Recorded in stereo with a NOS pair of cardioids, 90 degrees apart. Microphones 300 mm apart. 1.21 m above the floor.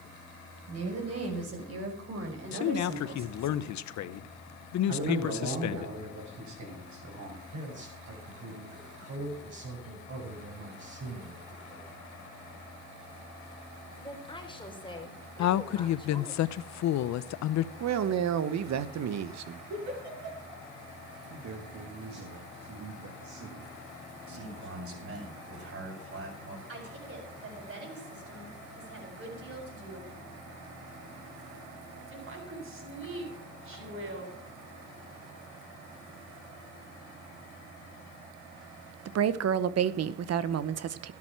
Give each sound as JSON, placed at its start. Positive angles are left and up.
{"t": 0.7, "sound": "a woman speaking", "azimuth_deg": -60, "distance_m": 5.5}
{"t": 2.5, "sound": "a man speaking", "azimuth_deg": 70, "distance_m": 0.9}
{"t": 4.9, "sound": "a man speaking", "azimuth_deg": -70, "distance_m": 6.0}
{"t": 7.5, "sound": "a man speaking", "azimuth_deg": -55, "distance_m": 6.0}
{"t": 14.0, "sound": "a woman speaking", "azimuth_deg": 15, "distance_m": 3.5}
{"t": 15.4, "sound": "a woman speaking", "azimuth_deg": 60, "distance_m": 0.6}
{"t": 17.8, "sound": "a man speaking", "azimuth_deg": -65, "distance_m": 1.1}
{"t": 19.7, "sound": "a giggle", "azimuth_deg": -70, "distance_m": 6.5}
{"t": 21.3, "sound": "a man speaking", "azimuth_deg": -70, "distance_m": 2.5}
{"t": 24.3, "sound": "a man speaking", "azimuth_deg": -45, "distance_m": 7.5}
{"t": 26.7, "sound": "a woman speaking", "azimuth_deg": -45, "distance_m": 7.5}
{"t": 32.1, "sound": "a woman speaking", "azimuth_deg": -45, "distance_m": 7.5}
{"t": 39.0, "sound": "a woman speaking", "azimuth_deg": -55, "distance_m": 0.9}